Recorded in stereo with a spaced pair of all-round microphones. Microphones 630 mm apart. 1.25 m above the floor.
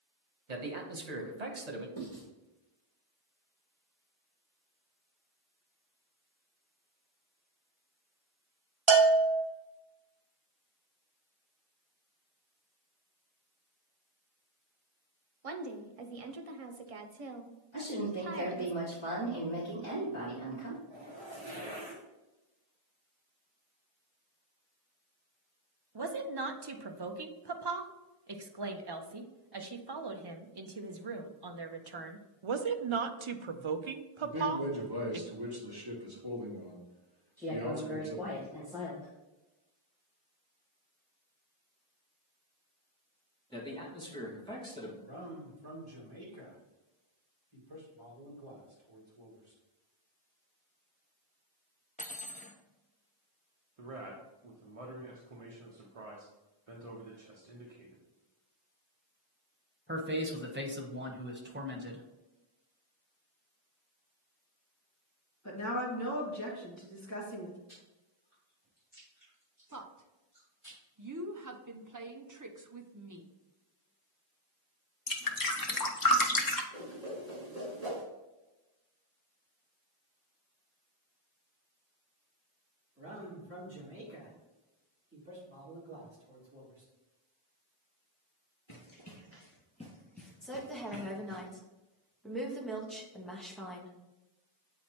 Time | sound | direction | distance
0.5 | a man speaking | 85° right | 1.2 m
2.0 | writing | 55° right (ahead or behind) | 1.8 m
8.9 | a bell | 50° right (ahead or behind) | 0.8 m
15.4 | a woman speaking | 60° right (ahead or behind) | 0.8 m
17.7 | a woman speaking | 40° left (ahead or behind) | 2.5 m
20.9 | a zipper | 45° right (ahead or behind) | 1.5 m
25.9 | a woman speaking | 40° right (ahead or behind) | 0.6 m
32.4 | a woman speaking | 50° right (ahead or behind) | 0.6 m
34.2 | a man speaking | 35° right (ahead or behind) | 1.8 m
37.4 | a woman speaking | 5° right (ahead or behind) | 1.1 m
43.5 | a man speaking | 5° left (ahead or behind) | 1.6 m
45.0 | a man speaking | 50° right (ahead or behind) | 1.8 m
52.0 | cutlery clinking | 15° left (ahead or behind) | 0.6 m
53.8 | a man speaking | 60° right (ahead or behind) | 0.9 m
59.9 | a man speaking | 20° right (ahead or behind) | 0.8 m
65.5 | a woman speaking | 25° left (ahead or behind) | 1.6 m
67.7 | chewing | 55° right (ahead or behind) | 3 m
69.7 | a woman speaking | 30° right (ahead or behind) | 0.7 m
75.1 | dripping | 35° left (ahead or behind) | 0.7 m
76.7 | a whoosh | 75° right (ahead or behind) | 1.9 m
83.0 | a man speaking | 20° right (ahead or behind) | 3 m
88.7 | running footsteps | 35° left (ahead or behind) | 1.6 m
90.4 | a woman speaking | centre (ahead or behind) | 1.1 m